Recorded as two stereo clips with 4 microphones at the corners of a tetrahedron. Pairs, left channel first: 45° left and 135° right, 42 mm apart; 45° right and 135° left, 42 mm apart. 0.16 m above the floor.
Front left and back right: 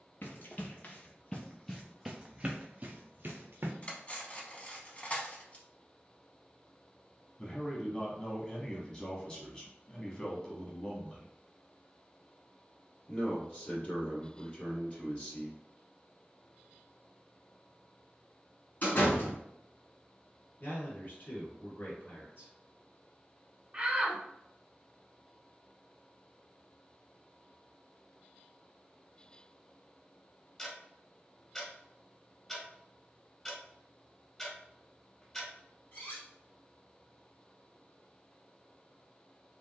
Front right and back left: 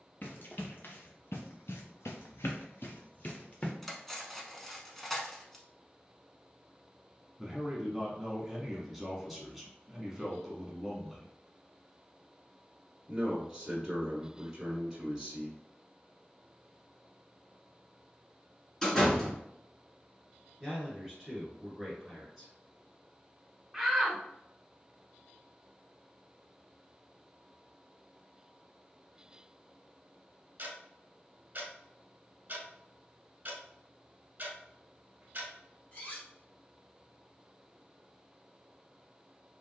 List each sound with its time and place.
0.2 s running footsteps: straight ahead, 1.2 m; by 3.7 s 105° right, 1.1 m
3.8 s cutlery clinking: 30° left, 0.7 m
7.4 s a man speaking: 60° left, 1.0 m
13.1 s a man speaking: 60° left, 1.5 m
18.8 s a door slam: 25° left, 1.5 m
20.6 s a man speaking: 50° left, 1.6 m
23.7 s a shout: 130° right, 1.1 m
30.6 s ticking: 120° left, 1.0 m
35.9 s cutlery clinking: 5° left, 1.7 m